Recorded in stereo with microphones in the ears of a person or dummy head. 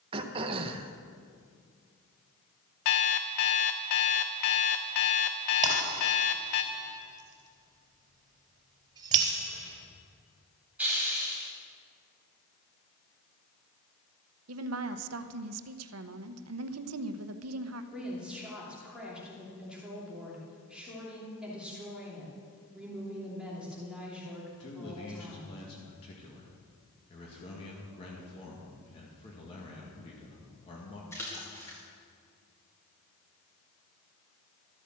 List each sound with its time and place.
0.1 s throat clearing: 30° right (ahead or behind), 0.8 m
2.9 s an alarm clock: 50° left (ahead or behind), 0.9 m
5.6 s breaking glass: 25° right (ahead or behind), 4.5 m
10.8 s a hiss: 5° right (ahead or behind), 2.5 m
14.5 s a woman speaking: 85° right, 0.8 m
17.9 s a woman speaking: 5° right (ahead or behind), 2.5 m
24.6 s a man speaking: 35° left (ahead or behind), 1.9 m
31.1 s a splash: 15° left (ahead or behind), 2.5 m